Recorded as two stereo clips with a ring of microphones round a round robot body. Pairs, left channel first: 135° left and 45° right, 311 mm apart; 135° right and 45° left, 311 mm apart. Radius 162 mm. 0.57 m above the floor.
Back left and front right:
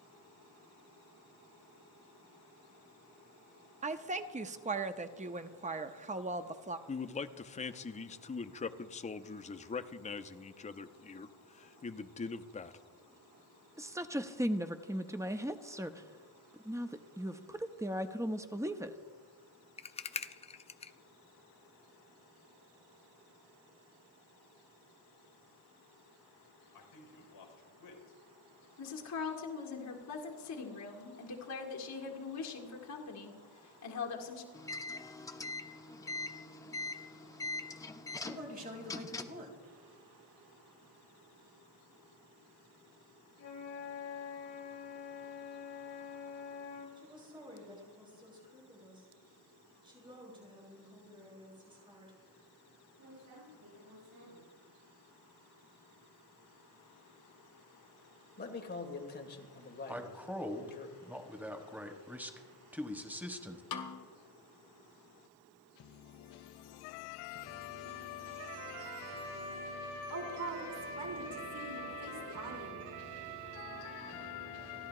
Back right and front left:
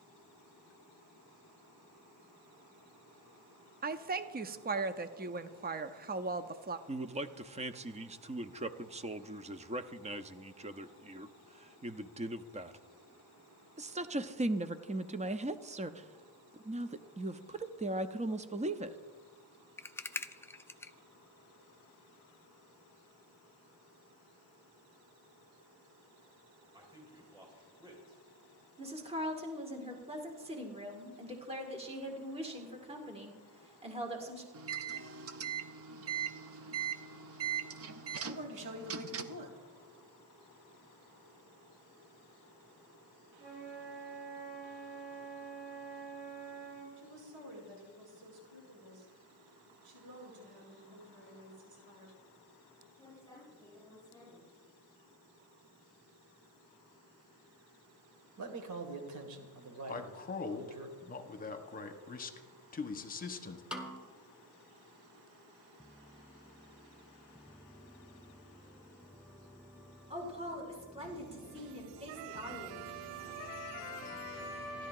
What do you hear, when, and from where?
3.8 s a woman speaking: 5° left, 0.7 m
6.9 s a man speaking: 90° left, 0.7 m
13.8 s a woman speaking: 20° left, 0.7 m
19.8 s a rattle: 155° left, 0.6 m
26.7 s a man speaking: 120° left, 3 m
28.8 s a woman speaking: 115° left, 2 m
34.5 s a microwave: 60° left, 0.9 m
38.2 s a man speaking: 20° left, 4 m
43.4 s a flute: 95° left, 5.5 m
47.0 s a woman speaking: 30° left, 8.5 m
53.0 s a woman speaking: 55° right, 9 m
58.4 s a man speaking: 75° left, 2.5 m
59.9 s a man speaking: 125° right, 1.3 m
63.7 s a snare drum: 130° left, 1.7 m
70.1 s a woman speaking: 25° right, 5.5 m